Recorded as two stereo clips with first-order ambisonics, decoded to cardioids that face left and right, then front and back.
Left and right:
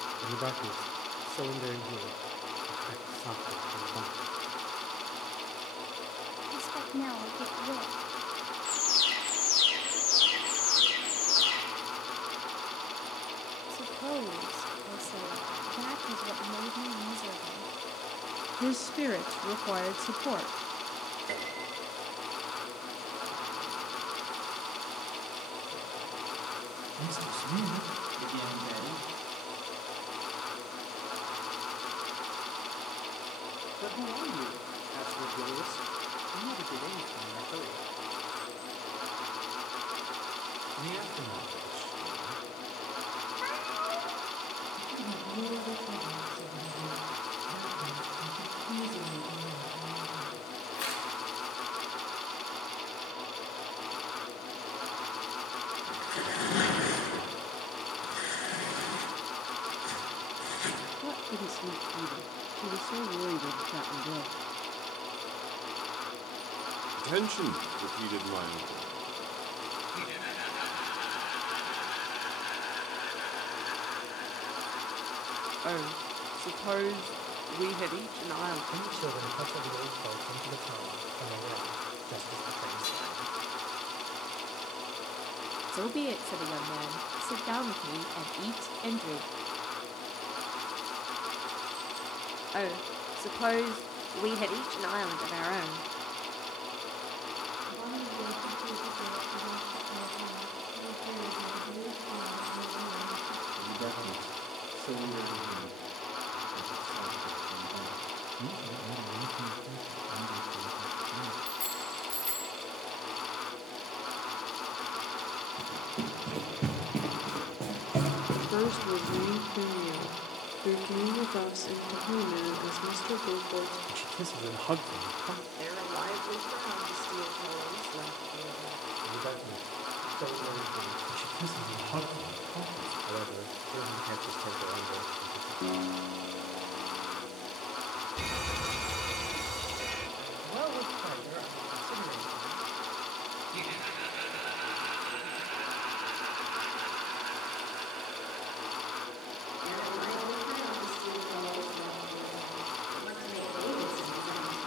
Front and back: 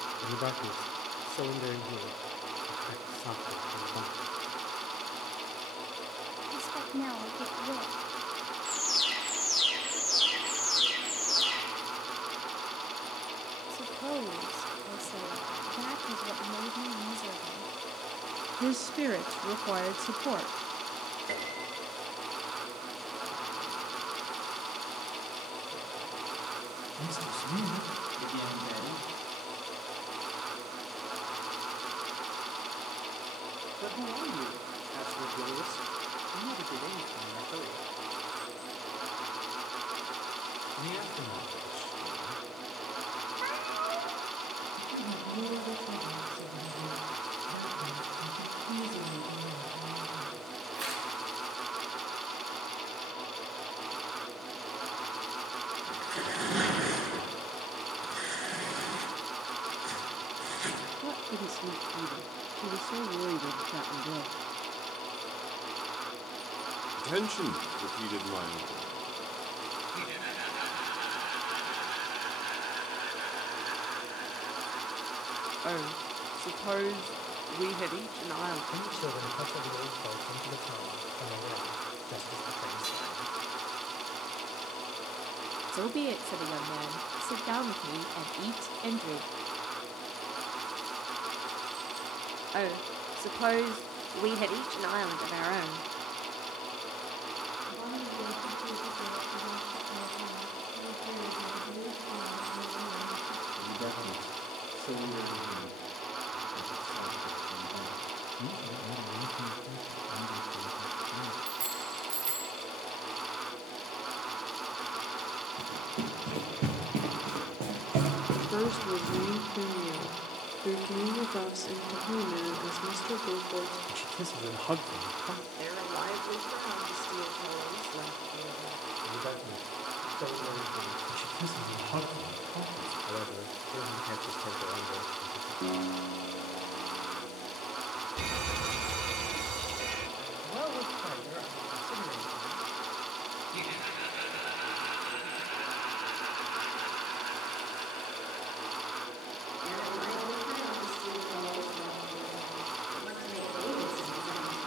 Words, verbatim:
Everybody's cylinder in here. Something from the back. Expect now I get wet. Suppose, I say, that is what made me miserable. His spirit required support. Mister Smith, began Betty. But who are you? asked Virgilius. You never did anything in a hurry. In the aftermath of the storm, I could have no other thoughts of my life. That night I could easily be in my life. What couldn't sleep either? She was so worried over Captain Bill. Attention, repeated my uncle. Oh, suppose we had each an island. And the children hustled the old folks into the tower, and they were off, just as the train started. So be it, said the young man. Sit down with me and eat and drink. Oh, suppose we had each an island of our own. So we were First was Lady Queen, who came with us into Homer as Mister Goforth. She kisses and hugs him. They're a lively crowd, the steel fellows, laughed Rebecca. She kisses and hugs him. However, Irving kept his temper under. Well, with pleasure, I'm considering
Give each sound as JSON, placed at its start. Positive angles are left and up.
{"t": 0.2, "sound": "a man speaking", "azimuth_deg": 10, "distance_m": 1.2}
{"t": 6.5, "sound": "a woman speaking", "azimuth_deg": 90, "distance_m": 0.9}
{"t": 8.7, "sound": "an alarm", "azimuth_deg": 100, "distance_m": 5.5}
{"t": 13.7, "sound": "a woman speaking", "azimuth_deg": -105, "distance_m": 0.6}
{"t": 18.6, "sound": "a woman speaking", "azimuth_deg": 150, "distance_m": 0.7}
{"t": 21.3, "sound": "a piano", "azimuth_deg": -135, "distance_m": 5.5}
{"t": 27.0, "sound": "a man speaking", "azimuth_deg": -110, "distance_m": 5.0}
{"t": 33.8, "sound": "a man speaking", "azimuth_deg": 125, "distance_m": 1.1}
{"t": 40.8, "sound": "a man speaking", "azimuth_deg": -40, "distance_m": 2.0}
{"t": 43.4, "sound": "a cat meowing", "azimuth_deg": 160, "distance_m": 4.5}
{"t": 44.8, "sound": "a woman speaking", "azimuth_deg": -175, "distance_m": 5.5}
{"t": 50.8, "sound": "tearing paper", "azimuth_deg": 125, "distance_m": 10.0}
{"t": 55.9, "sound": "tearing paper", "azimuth_deg": 120, "distance_m": 9.0}
{"t": 61.0, "sound": "a woman speaking", "azimuth_deg": 150, "distance_m": 0.6}
{"t": 67.0, "sound": "a man speaking", "azimuth_deg": -100, "distance_m": 1.0}
{"t": 69.9, "sound": "laughter", "azimuth_deg": 140, "distance_m": 3.0}
{"t": 75.6, "sound": "a woman speaking", "azimuth_deg": -110, "distance_m": 0.6}
{"t": 78.7, "sound": "a man speaking", "azimuth_deg": -50, "distance_m": 2.5}
{"t": 82.8, "sound": "hammering", "azimuth_deg": 120, "distance_m": 8.5}
{"t": 85.7, "sound": "a woman speaking", "azimuth_deg": 180, "distance_m": 0.7}
{"t": 92.5, "sound": "a woman speaking", "azimuth_deg": 165, "distance_m": 0.8}
{"t": 97.7, "sound": "a woman speaking", "azimuth_deg": -130, "distance_m": 5.0}
{"t": 103.6, "sound": "a man speaking", "azimuth_deg": -125, "distance_m": 6.5}
{"t": 108.4, "sound": "a man speaking", "azimuth_deg": -35, "distance_m": 4.0}
{"t": 111.5, "sound": "a bicycle bell", "azimuth_deg": 160, "distance_m": 8.5}
{"t": 115.6, "sound": "running footsteps", "azimuth_deg": -160, "distance_m": 9.0}
{"t": 118.3, "sound": "a woman speaking", "azimuth_deg": 85, "distance_m": 1.5}
{"t": 123.9, "sound": "a man speaking", "azimuth_deg": -115, "distance_m": 1.0}
{"t": 125.6, "sound": "a woman speaking", "azimuth_deg": -145, "distance_m": 1.9}
{"t": 129.0, "sound": "a man speaking", "azimuth_deg": -125, "distance_m": 2.0}
{"t": 131.1, "sound": "a man speaking", "azimuth_deg": -155, "distance_m": 5.0}
{"t": 133.1, "sound": "a man speaking", "azimuth_deg": -65, "distance_m": 1.9}
{"t": 135.6, "sound": "a guitar", "azimuth_deg": 125, "distance_m": 9.0}
{"t": 138.2, "sound": "a fire alarm", "azimuth_deg": -165, "distance_m": 2.0}
{"t": 140.2, "sound": "a man speaking", "azimuth_deg": -90, "distance_m": 2.5}
{"t": 143.5, "sound": "laughter", "azimuth_deg": -140, "distance_m": 5.5}
{"t": 149.6, "sound": "a woman speaking", "azimuth_deg": 110, "distance_m": 10.0}